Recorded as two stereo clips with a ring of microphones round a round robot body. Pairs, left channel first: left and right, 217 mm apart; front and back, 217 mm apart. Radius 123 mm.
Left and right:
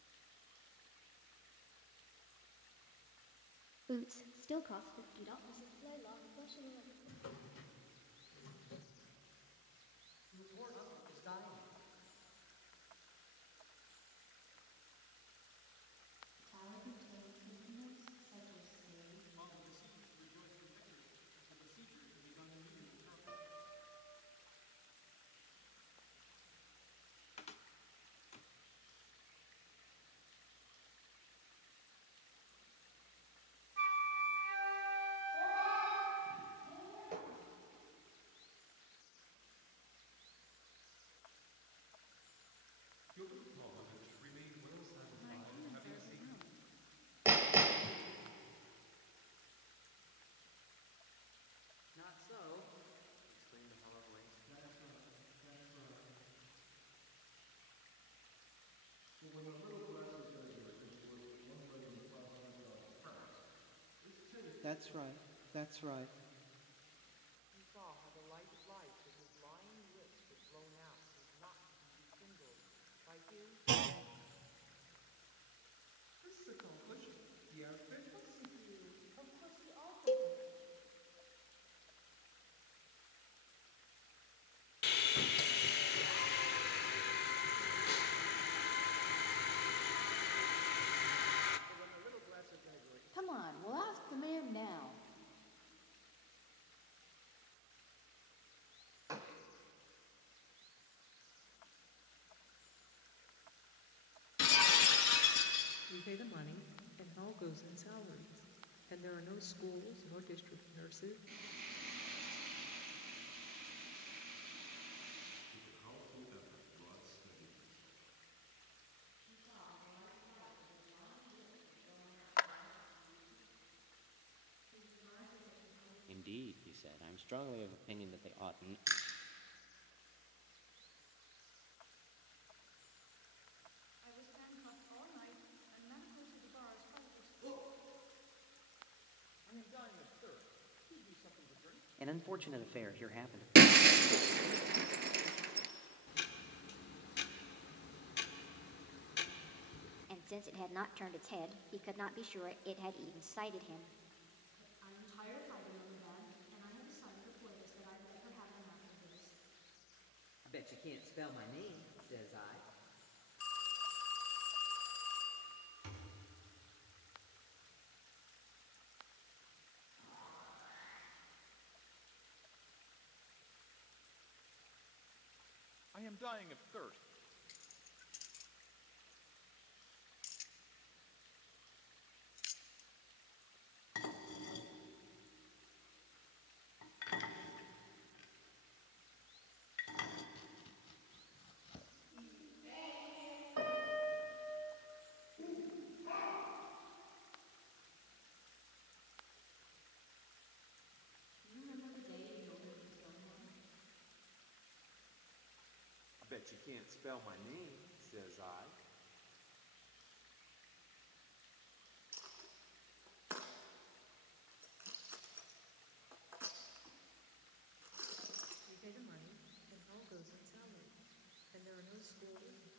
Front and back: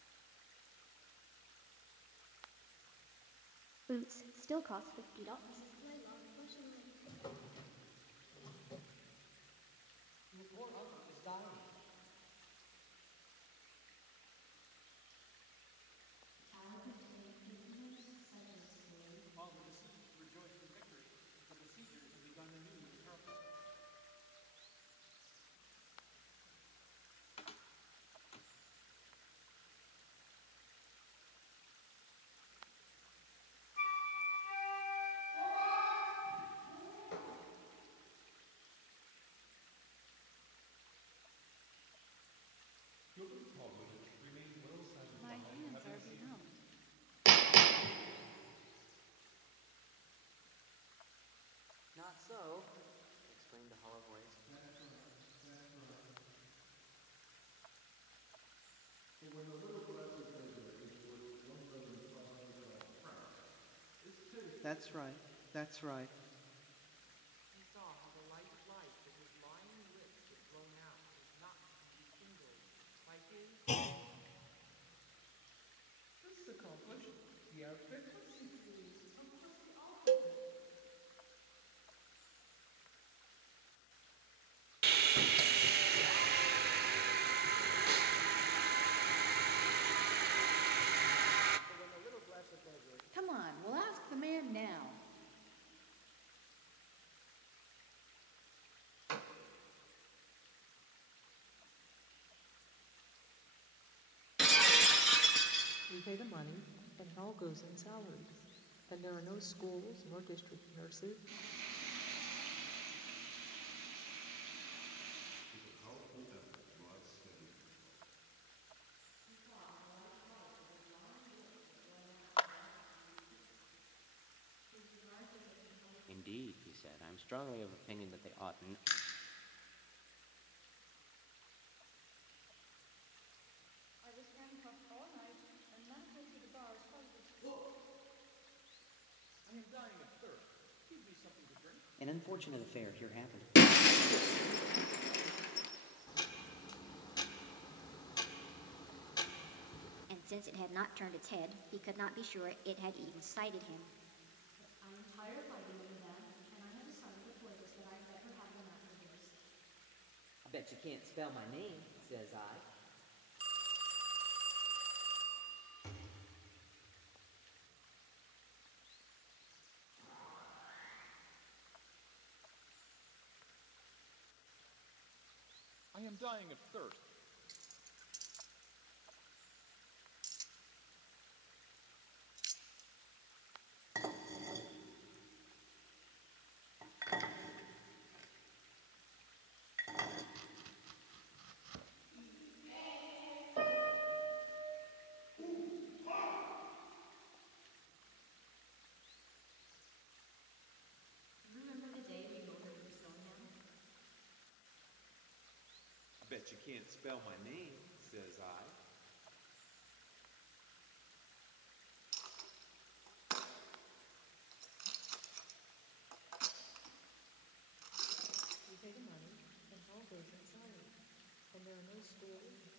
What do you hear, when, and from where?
3.9 s a woman speaking: 115° right, 0.7 m; by 5.4 s 100° left, 1.4 m
5.5 s a woman speaking: 25° left, 3 m
7.0 s a drawer: 70° left, 1.6 m
10.3 s a man speaking: 60° left, 3.5 m
16.4 s a woman speaking: 20° right, 5.5 m
19.4 s a man speaking: 85° left, 3.5 m
23.3 s a piano: 10° right, 3 m
27.4 s a cupboard door: 50° left, 1.0 m
33.8 s a flute: 60° right, 1.5 m
35.3 s a cat meowing: 10° right, 8 m
37.1 s dishes clattering: 40° right, 2 m
43.2 s a man speaking: 115° right, 3.5 m
45.2 s a woman speaking: 90° left, 1.2 m
47.2 s hammering: 170° right, 1.0 m
52.0 s a man speaking: 110° left, 2 m
54.5 s a man speaking: 75° right, 6.5 m
59.2 s a man speaking: 100° right, 5.5 m
64.6 s a man speaking: 85° right, 0.9 m
67.5 s a woman speaking: 170° right, 2.5 m
73.7 s a clunk: 60° right, 0.5 m
76.2 s a woman speaking: 85° right, 3.5 m
78.1 s a woman speaking: 20° right, 3 m
80.1 s a cowbell: 150° left, 0.9 m
84.8 s sawing: 135° left, 0.8 m
91.7 s a man speaking: 80° right, 1.6 m
93.1 s a woman speaking: 155° left, 1.4 m
99.1 s a gunshot: 165° right, 1.1 m
104.4 s breaking glass: 90° left, 3.5 m
105.9 s a woman speaking: 70° left, 1.5 m
111.3 s frying: 145° right, 4.5 m
115.5 s a man speaking: 90° right, 5.5 m
119.3 s a woman speaking: 120° right, 9 m
122.4 s a clap: 60° left, 0.6 m
124.7 s a woman speaking: 135° right, 8 m
126.1 s a man speaking: 80° right, 0.7 m
128.9 s chewing: 15° right, 2 m
134.0 s a woman speaking: 105° right, 2.5 m
137.4 s a shout: 50° right, 5.5 m
139.5 s a man speaking: 150° left, 1.7 m
142.0 s a man speaking: 15° right, 1.2 m
143.6 s breaking glass: 50° right, 1.5 m
146.1 s ticking: 70° left, 1.5 m
150.1 s a woman speaking: 175° right, 0.9 m
154.6 s a woman speaking: 100° right, 5 m
160.4 s a man speaking: 120° left, 1.3 m
163.4 s a phone ringing: 115° left, 4.5 m
165.8 s a thud: 80° right, 4.5 m
170.0 s a zipper: 80° right, 7.5 m
175.9 s a man speaking: 175° left, 0.7 m
177.5 s keys jangling: 110° left, 0.9 m
183.9 s dishes clattering: 105° left, 1.6 m
190.3 s chopping: 160° left, 0.7 m
192.1 s singing: 40° right, 8 m
193.6 s a piano: 115° right, 5.5 m
195.4 s a shout: 50° left, 3 m
201.4 s a woman speaking: 165° left, 4 m
206.2 s a man speaking: 160° right, 1.5 m
212.1 s a dropped coin: 170° right, 1.4 m
218.7 s a woman speaking: 65° right, 1.8 m